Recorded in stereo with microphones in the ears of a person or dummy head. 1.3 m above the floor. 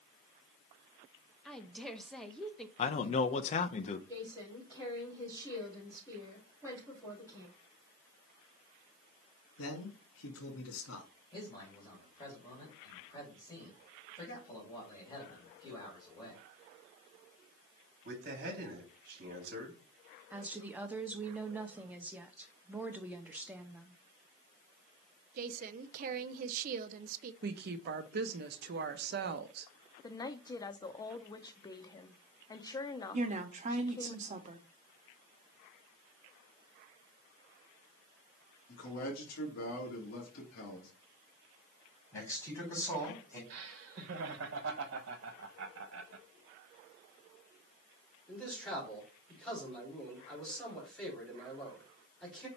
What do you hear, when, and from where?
1.4 s a woman speaking: centre (ahead or behind), 0.8 m
2.8 s a man speaking: 35° left (ahead or behind), 0.6 m
4.1 s a woman speaking: 15° right (ahead or behind), 3.5 m
9.6 s a man speaking: 80° left, 2.0 m
11.3 s a man speaking: 20° left (ahead or behind), 3 m
18.1 s a man speaking: 60° right (ahead or behind), 2.5 m
20.3 s a woman speaking: 5° right (ahead or behind), 0.7 m
25.4 s a woman speaking: 55° right (ahead or behind), 0.5 m
27.4 s a woman speaking: 50° right (ahead or behind), 0.7 m
30.0 s a woman speaking: 30° left (ahead or behind), 0.5 m
33.1 s a woman speaking: 30° right (ahead or behind), 0.9 m
38.7 s a man speaking: 55° left (ahead or behind), 1.7 m
42.1 s a man speaking: 10° left (ahead or behind), 3.5 m
43.5 s laughter: 75° right (ahead or behind), 1.2 m
48.3 s a man speaking: centre (ahead or behind), 4 m